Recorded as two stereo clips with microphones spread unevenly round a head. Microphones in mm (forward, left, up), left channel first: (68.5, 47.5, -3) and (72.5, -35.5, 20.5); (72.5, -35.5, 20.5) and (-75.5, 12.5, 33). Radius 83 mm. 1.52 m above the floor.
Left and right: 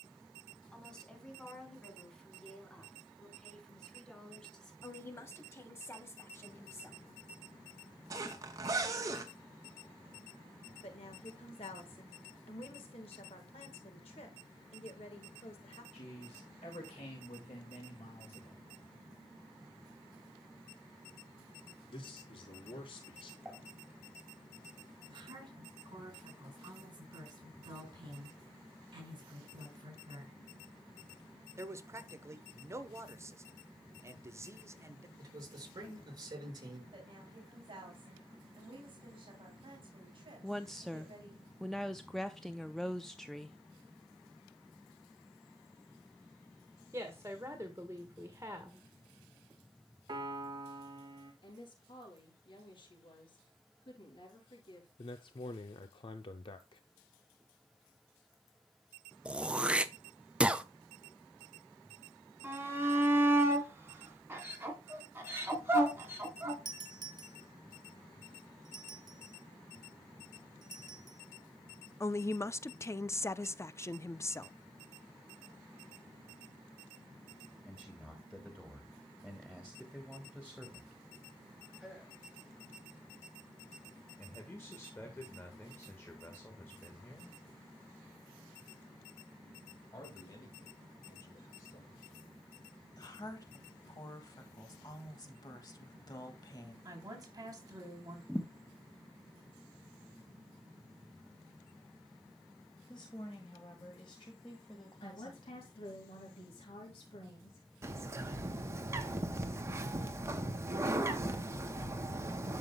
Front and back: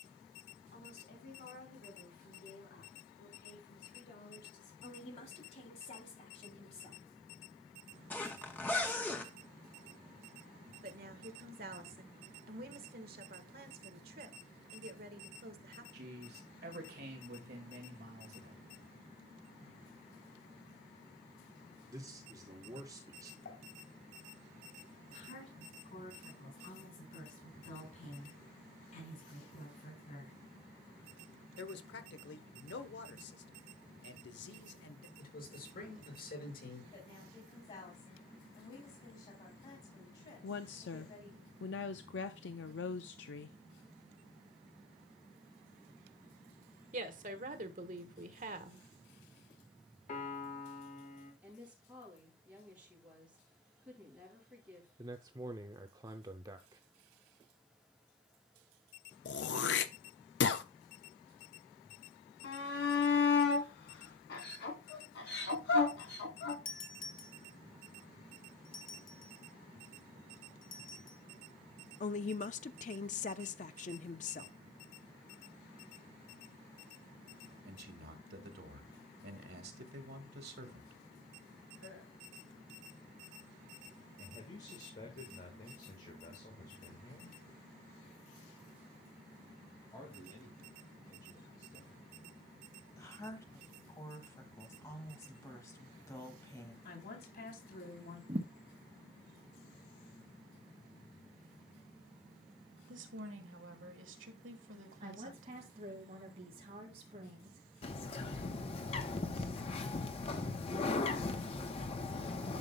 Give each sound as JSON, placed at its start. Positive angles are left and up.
{"t": 0.7, "sound": "a woman speaking", "azimuth_deg": 10, "distance_m": 3.0}
{"t": 4.8, "sound": "a woman speaking", "azimuth_deg": 35, "distance_m": 3.0}
{"t": 8.1, "sound": "a zipper", "azimuth_deg": -100, "distance_m": 1.0}
{"t": 10.8, "sound": "a woman speaking", "azimuth_deg": 130, "distance_m": 1.4}
{"t": 15.9, "sound": "a man speaking", "azimuth_deg": 130, "distance_m": 1.9}
{"t": 21.9, "sound": "a man speaking", "azimuth_deg": 90, "distance_m": 4.0}
{"t": 23.4, "sound": "dishes clattering", "azimuth_deg": -15, "distance_m": 3.5}
{"t": 25.1, "sound": "a woman speaking", "azimuth_deg": -60, "distance_m": 5.5}
{"t": 31.6, "sound": "a man speaking", "azimuth_deg": -30, "distance_m": 1.1}
{"t": 35.2, "sound": "a man speaking", "azimuth_deg": -45, "distance_m": 6.0}
{"t": 36.9, "sound": "a woman speaking", "azimuth_deg": -65, "distance_m": 3.0}
{"t": 40.4, "sound": "a woman speaking", "azimuth_deg": 0, "distance_m": 0.5}
{"t": 46.9, "sound": "a woman speaking", "azimuth_deg": -160, "distance_m": 1.2}
{"t": 50.1, "sound": "a piano", "azimuth_deg": -65, "distance_m": 1.6}
{"t": 51.4, "sound": "a woman speaking", "azimuth_deg": 80, "distance_m": 4.5}
{"t": 55.0, "sound": "a man speaking", "azimuth_deg": 95, "distance_m": 0.5}
{"t": 59.2, "sound": "throat clearing", "azimuth_deg": -20, "distance_m": 0.6}
{"t": 62.4, "sound": "a shout", "azimuth_deg": -25, "distance_m": 4.0}
{"t": 66.7, "sound": "a doorbell", "azimuth_deg": -45, "distance_m": 1.9}
{"t": 72.0, "sound": "a woman speaking", "azimuth_deg": 30, "distance_m": 0.6}
{"t": 77.7, "sound": "a man speaking", "azimuth_deg": -175, "distance_m": 1.6}
{"t": 81.7, "sound": "a man speaking", "azimuth_deg": -10, "distance_m": 6.5}
{"t": 84.2, "sound": "a man speaking", "azimuth_deg": 30, "distance_m": 1.6}
{"t": 89.9, "sound": "a man speaking", "azimuth_deg": 50, "distance_m": 2.0}
{"t": 93.0, "sound": "a woman speaking", "azimuth_deg": 55, "distance_m": 2.0}
{"t": 96.8, "sound": "a woman speaking", "azimuth_deg": -45, "distance_m": 3.5}
{"t": 98.3, "sound": "a thud", "azimuth_deg": -170, "distance_m": 1.0}
{"t": 102.9, "sound": "a woman speaking", "azimuth_deg": 155, "distance_m": 1.5}
{"t": 105.0, "sound": "a woman speaking", "azimuth_deg": 105, "distance_m": 2.0}
{"t": 107.8, "sound": "a bird", "azimuth_deg": -70, "distance_m": 0.9}